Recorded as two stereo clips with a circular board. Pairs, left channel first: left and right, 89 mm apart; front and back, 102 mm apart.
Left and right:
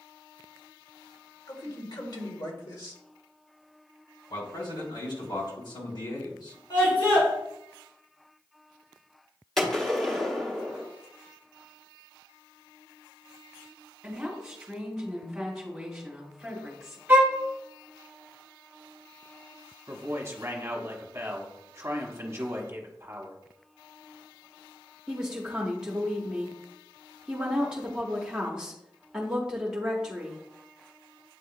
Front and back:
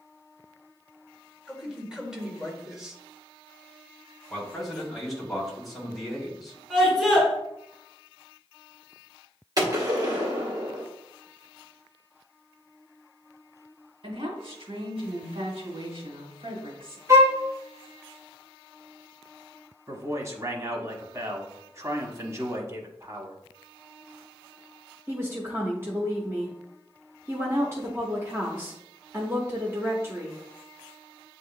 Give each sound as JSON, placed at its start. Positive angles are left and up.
{"t": 1.5, "sound": "a man speaking", "azimuth_deg": 100, "distance_m": 1.6}
{"t": 4.3, "sound": "a man speaking", "azimuth_deg": 90, "distance_m": 2.5}
{"t": 6.7, "sound": "a scream", "azimuth_deg": 90, "distance_m": 1.5}
{"t": 9.6, "sound": "a gunshot", "azimuth_deg": 175, "distance_m": 1.1}
{"t": 14.0, "sound": "a woman speaking", "azimuth_deg": -175, "distance_m": 1.9}
{"t": 17.1, "sound": "a violin", "azimuth_deg": -140, "distance_m": 0.7}
{"t": 19.9, "sound": "a man speaking", "azimuth_deg": -135, "distance_m": 0.9}
{"t": 25.1, "sound": "a woman speaking", "azimuth_deg": -160, "distance_m": 0.8}